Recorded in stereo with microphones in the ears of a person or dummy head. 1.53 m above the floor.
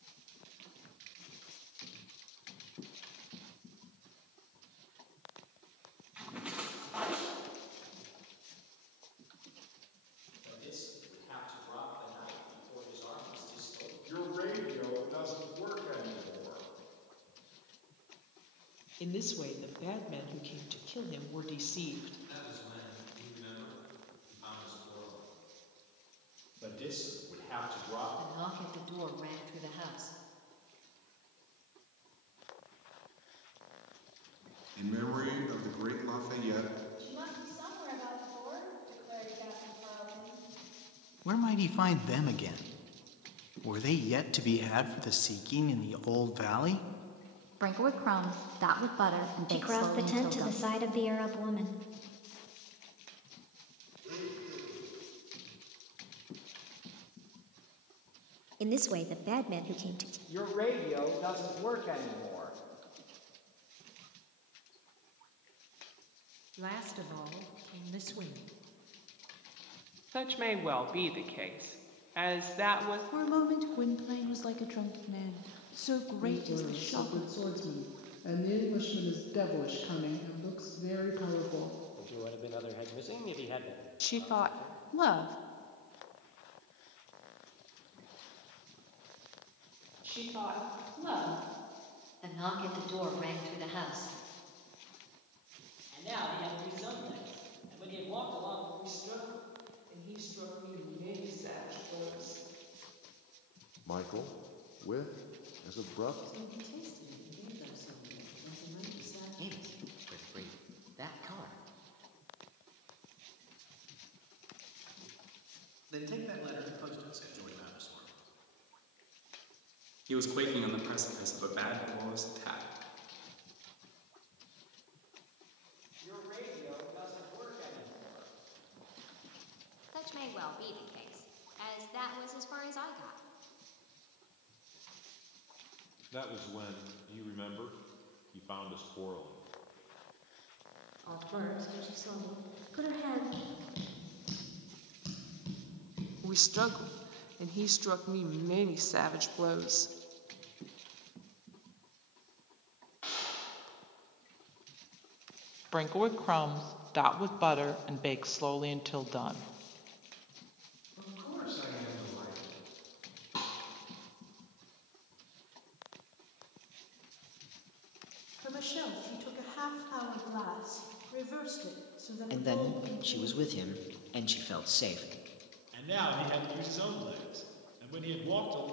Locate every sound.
6.2 s a splash: 10° right (ahead or behind), 1.1 m
10.4 s a man speaking: 80° left, 6.5 m
14.0 s a man speaking: 60° left (ahead or behind), 3.5 m
19.0 s a woman speaking: 40° left (ahead or behind), 1.3 m
22.3 s a man speaking: 80° left, 5.5 m
26.6 s a man speaking: 10° left (ahead or behind), 3 m
28.2 s a woman speaking: 45° right (ahead or behind), 1.3 m
34.8 s a man speaking: 80° right, 2 m
37.0 s a woman speaking: 15° right (ahead or behind), 6.5 m
41.2 s a man speaking: 65° left (ahead or behind), 0.7 m
47.6 s a woman speaking: 65° right (ahead or behind), 0.5 m
49.5 s a woman speaking: 10° left (ahead or behind), 1.0 m
54.0 s a blender: 55° right (ahead or behind), 2.5 m
58.6 s a woman speaking: 45° right (ahead or behind), 0.5 m
60.3 s a man speaking: 20° left (ahead or behind), 1.3 m
66.6 s a woman speaking: 55° right (ahead or behind), 0.8 m
70.1 s a woman speaking: 10° right (ahead or behind), 1.0 m
73.1 s a woman speaking: 50° left (ahead or behind), 0.7 m
76.2 s a woman speaking: 45° left (ahead or behind), 1.0 m
82.0 s a man speaking: 25° left (ahead or behind), 1.1 m
84.0 s a woman speaking: 50° left (ahead or behind), 0.7 m
90.0 s a woman speaking: 5° right (ahead or behind), 4 m
92.2 s a woman speaking: 10° left (ahead or behind), 3.5 m
95.9 s a man speaking: 5° left (ahead or behind), 5.5 m
98.7 s a woman speaking: 45° right (ahead or behind), 3.5 m
103.9 s a man speaking: 60° left (ahead or behind), 0.8 m
106.2 s a woman speaking: 70° left (ahead or behind), 3.5 m
109.4 s a man speaking: 15° right (ahead or behind), 1.5 m
115.9 s a man speaking: 70° right (ahead or behind), 2.5 m
120.1 s a man speaking: 70° right (ahead or behind), 1.9 m
126.0 s a man speaking: 10° right (ahead or behind), 5.5 m
129.9 s a woman speaking: 65° left (ahead or behind), 1.0 m
136.1 s a man speaking: 20° left (ahead or behind), 0.9 m
141.0 s a woman speaking: 65° right (ahead or behind), 2 m
143.3 s tapping: 25° left (ahead or behind), 4 m
146.2 s a woman speaking: 80° right, 0.5 m
153.0 s a gunshot: 15° left (ahead or behind), 5 m
155.7 s a woman speaking: 5° left (ahead or behind), 0.6 m
161.0 s a man speaking: 80° left, 6 m
163.3 s a snare drum: 25° left (ahead or behind), 3.5 m
168.4 s a woman speaking: 50° left (ahead or behind), 1.4 m
172.3 s a man speaking: 70° left (ahead or behind), 0.9 m
175.7 s a man speaking: 60° right (ahead or behind), 2 m